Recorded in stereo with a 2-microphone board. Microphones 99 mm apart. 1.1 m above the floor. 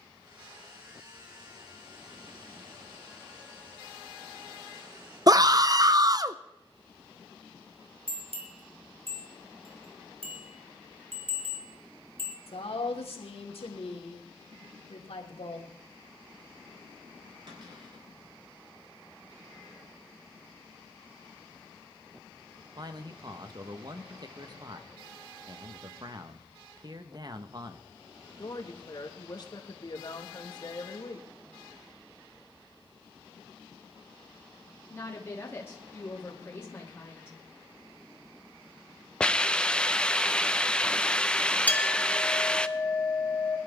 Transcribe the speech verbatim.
It's all the same to me, replied the bull. Finally he paused over one particular spot, and with a frown, peered down upon it. Dory declared he wished there could be a Valentine's Day every week. Not a bit of it. You overpraise my kind.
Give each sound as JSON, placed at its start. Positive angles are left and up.
{"t": 0.1, "sound": "a blender", "side_deg": -45, "distance_m": 6.5}
{"t": 5.3, "sound": "a scream", "side_deg": -40, "distance_m": 0.6}
{"t": 8.1, "sound": "a bell", "side_deg": -70, "distance_m": 2.5}
{"t": 12.5, "sound": "a woman speaking", "side_deg": 85, "distance_m": 2.5}
{"t": 17.5, "sound": "a cupboard door", "side_deg": -50, "distance_m": 3.5}
{"t": 22.8, "sound": "a man speaking", "side_deg": -45, "distance_m": 1.2}
{"t": 28.4, "sound": "a woman speaking", "side_deg": 45, "distance_m": 1.6}
{"t": 34.9, "sound": "a woman speaking", "side_deg": 25, "distance_m": 2.5}
{"t": 39.2, "sound": "a hiss", "side_deg": 10, "distance_m": 0.5}
{"t": 41.7, "sound": "a clink", "side_deg": 15, "distance_m": 1.3}